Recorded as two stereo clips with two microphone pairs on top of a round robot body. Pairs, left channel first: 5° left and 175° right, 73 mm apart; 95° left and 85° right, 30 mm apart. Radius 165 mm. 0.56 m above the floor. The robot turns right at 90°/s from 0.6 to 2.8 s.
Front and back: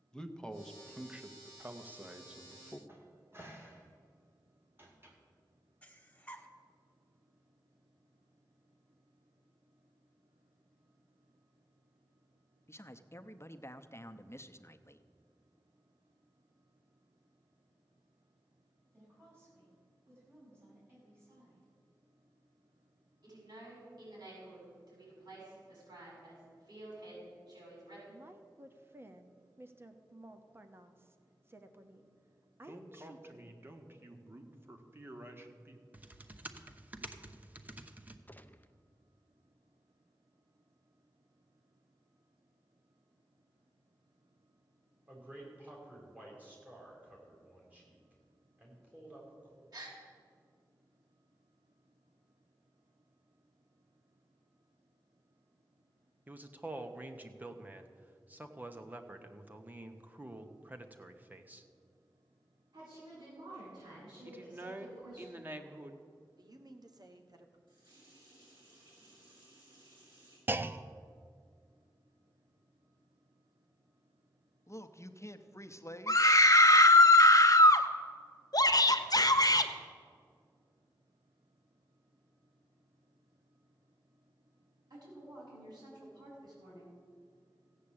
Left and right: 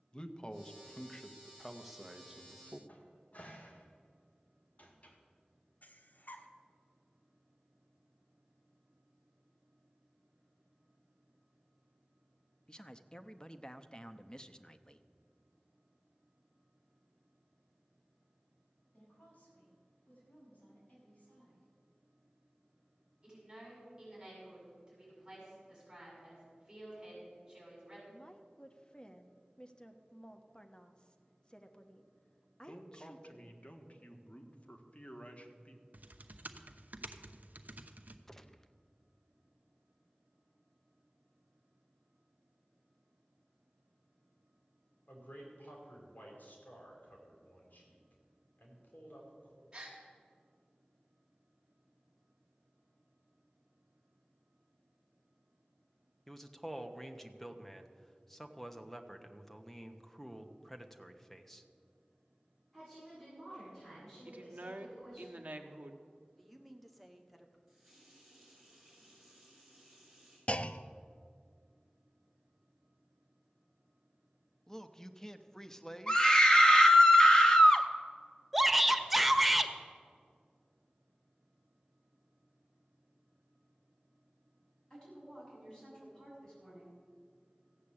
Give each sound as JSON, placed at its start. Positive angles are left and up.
{"t": 0.1, "sound": "a man speaking", "azimuth_deg": 80, "distance_m": 1.2}
{"t": 2.9, "sound": "a cupboard door", "azimuth_deg": 130, "distance_m": 2.0}
{"t": 5.8, "sound": "breathing", "azimuth_deg": 80, "distance_m": 1.3}
{"t": 12.7, "sound": "a man speaking", "azimuth_deg": 40, "distance_m": 0.9}
{"t": 18.9, "sound": "a woman speaking", "azimuth_deg": 130, "distance_m": 6.5}
{"t": 23.2, "sound": "a woman speaking", "azimuth_deg": -160, "distance_m": 7.0}
{"t": 28.1, "sound": "a woman speaking", "azimuth_deg": 145, "distance_m": 1.2}
{"t": 32.7, "sound": "a man speaking", "azimuth_deg": 130, "distance_m": 1.5}
{"t": 35.9, "sound": "typing on a keyboard", "azimuth_deg": -110, "distance_m": 0.9}
{"t": 38.3, "sound": "a gunshot", "azimuth_deg": 25, "distance_m": 0.8}
{"t": 45.1, "sound": "a man speaking", "azimuth_deg": 120, "distance_m": 4.0}
{"t": 49.7, "sound": "a gasp", "azimuth_deg": -150, "distance_m": 3.0}
{"t": 56.3, "sound": "a man speaking", "azimuth_deg": 165, "distance_m": 1.3}
{"t": 62.7, "sound": "a woman speaking", "azimuth_deg": 165, "distance_m": 7.0}
{"t": 64.2, "sound": "a woman speaking", "azimuth_deg": -115, "distance_m": 1.4}
{"t": 66.4, "sound": "a woman speaking", "azimuth_deg": 180, "distance_m": 1.6}
{"t": 67.7, "sound": "a running tap", "azimuth_deg": -170, "distance_m": 7.0}
{"t": 70.5, "sound": "a clunk", "azimuth_deg": 130, "distance_m": 0.7}
{"t": 74.7, "sound": "a man speaking", "azimuth_deg": 20, "distance_m": 0.9}
{"t": 76.1, "sound": "a scream", "azimuth_deg": 30, "distance_m": 0.9}
{"t": 78.5, "sound": "a shout", "azimuth_deg": -5, "distance_m": 1.2}
{"t": 84.9, "sound": "a woman speaking", "azimuth_deg": 160, "distance_m": 6.0}